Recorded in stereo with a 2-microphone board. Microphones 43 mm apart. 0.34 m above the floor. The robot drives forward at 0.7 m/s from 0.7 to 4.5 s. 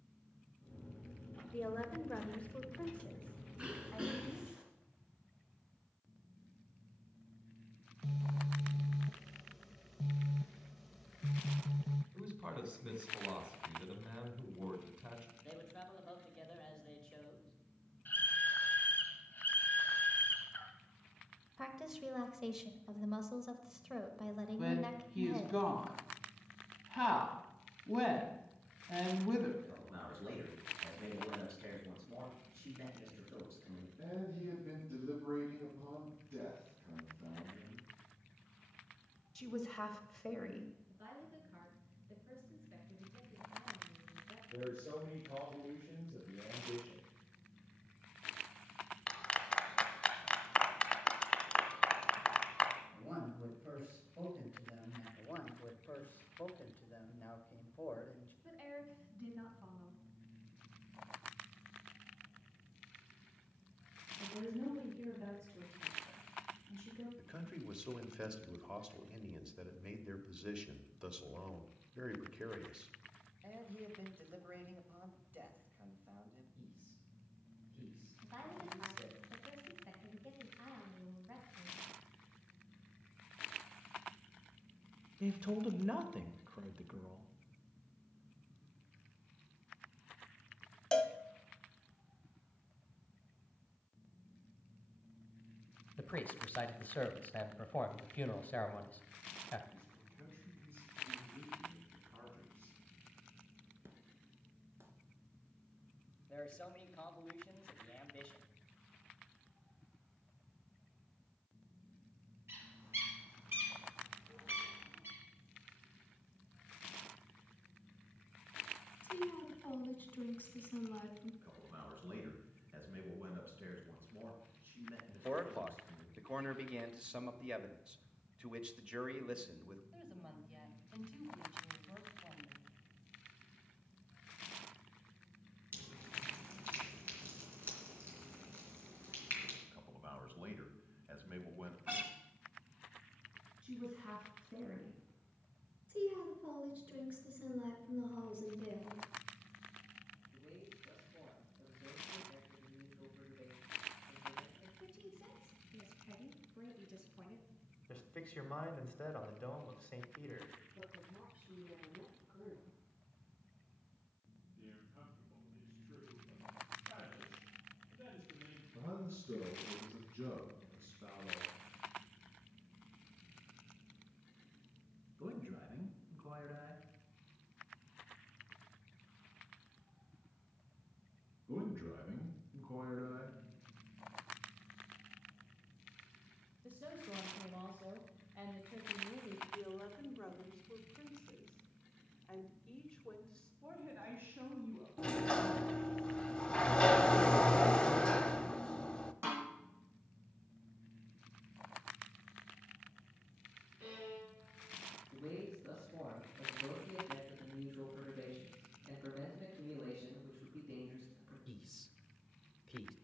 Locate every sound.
1.5 s a woman speaking: 30° left (ahead or behind), 1.7 m; by 4.6 s 20° left (ahead or behind), 2.5 m
3.6 s throat clearing: 25° right (ahead or behind), 1.6 m; by 4.6 s 20° right (ahead or behind), 2 m
8.0 s a phone buzzing: 5° right (ahead or behind), 0.6 m
12.1 s a man speaking: 35° right (ahead or behind), 2.5 m
15.4 s a man speaking: 15° left (ahead or behind), 1.7 m
18.1 s a scream: 40° left (ahead or behind), 2 m
21.6 s a woman speaking: 10° right (ahead or behind), 1.2 m
24.6 s a woman speaking: 10° right (ahead or behind), 2.5 m
29.6 s a man speaking: 70° right (ahead or behind), 6 m
34.0 s a man speaking: 70° right (ahead or behind), 4.5 m
39.4 s a woman speaking: 5° left (ahead or behind), 1.9 m
40.9 s a woman speaking: 70° right (ahead or behind), 5.5 m
44.5 s a man speaking: 50° right (ahead or behind), 6 m
49.1 s a clap: 20° left (ahead or behind), 1.1 m
52.9 s a man speaking: 45° right (ahead or behind), 5.5 m
55.1 s a man speaking: 30° left (ahead or behind), 1.4 m
58.4 s a woman speaking: 35° right (ahead or behind), 3 m
64.2 s a woman speaking: 75° right (ahead or behind), 6 m
67.2 s a man speaking: 20° right (ahead or behind), 1.3 m
73.4 s a man speaking: 50° right (ahead or behind), 1.8 m
76.5 s a man speaking: 50° right (ahead or behind), 7.5 m
78.2 s a woman speaking: 50° right (ahead or behind), 2.0 m
85.2 s a man speaking: 30° right (ahead or behind), 1.0 m
90.9 s a cowbell: 20° left (ahead or behind), 1.0 m
96.0 s a man speaking: 40° left (ahead or behind), 1.1 m
99.7 s a man speaking: 65° right (ahead or behind), 4 m
103.8 s an explosion: 80° right, 1.4 m
106.3 s a man speaking: 25° left (ahead or behind), 1.4 m
112.5 s a bird: 70° right (ahead or behind), 5 m
119.0 s a woman speaking: 40° left (ahead or behind), 1.9 m
121.4 s a man speaking: 55° right (ahead or behind), 4 m
125.1 s a man speaking: 25° right (ahead or behind), 1.1 m
129.9 s a woman speaking: 30° right (ahead or behind), 2 m
135.7 s dripping: 70° right (ahead or behind), 3.5 m
139.7 s a man speaking: 45° right (ahead or behind), 1.7 m
141.9 s a guitar: 40° right (ahead or behind), 1.6 m
143.6 s a woman speaking: 25° right (ahead or behind), 3 m
145.9 s a woman speaking: 40° right (ahead or behind), 4.5 m
150.3 s a man speaking: 70° right (ahead or behind), 7 m
154.8 s a woman speaking: 20° right (ahead or behind), 3.5 m
157.9 s a man speaking: 25° left (ahead or behind), 1.9 m
160.8 s a woman speaking: 35° right (ahead or behind), 7 m
164.6 s a man speaking: 70° right (ahead or behind), 6.5 m
168.7 s a man speaking: 70° right (ahead or behind), 3 m
175.2 s a man speaking: 55° right (ahead or behind), 3 m
181.5 s a man speaking: 75° right (ahead or behind), 4 m
186.6 s a woman speaking: 45° right (ahead or behind), 1.5 m
189.5 s a woman speaking: 15° left (ahead or behind), 1.6 m
193.6 s a woman speaking: 55° right (ahead or behind), 2.5 m
195.0 s a sliding door: 20° left (ahead or behind), 0.6 m
199.2 s a snare drum: 75° right (ahead or behind), 5.5 m
203.8 s a violin: 40° right (ahead or behind), 5 m
205.1 s a man speaking: 65° right (ahead or behind), 4 m
211.5 s a man speaking: centre (ahead or behind), 1.1 m